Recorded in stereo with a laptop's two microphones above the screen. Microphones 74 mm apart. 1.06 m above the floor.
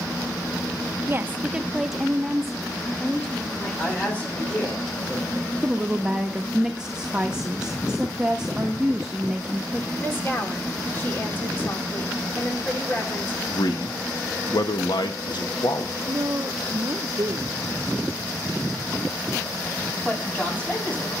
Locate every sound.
1.1 s a woman speaking: 35° right (ahead or behind), 0.5 m; by 4.4 s 10° left (ahead or behind), 3 m
3.8 s a man speaking: 20° left (ahead or behind), 8 m
5.6 s a woman speaking: 15° right (ahead or behind), 1.1 m
10.0 s a woman speaking: 25° left (ahead or behind), 3 m
13.5 s a man speaking: 75° left (ahead or behind), 1.0 m
16.1 s a woman speaking: 50° right (ahead or behind), 0.6 m
20.1 s a woman speaking: 20° left (ahead or behind), 6.5 m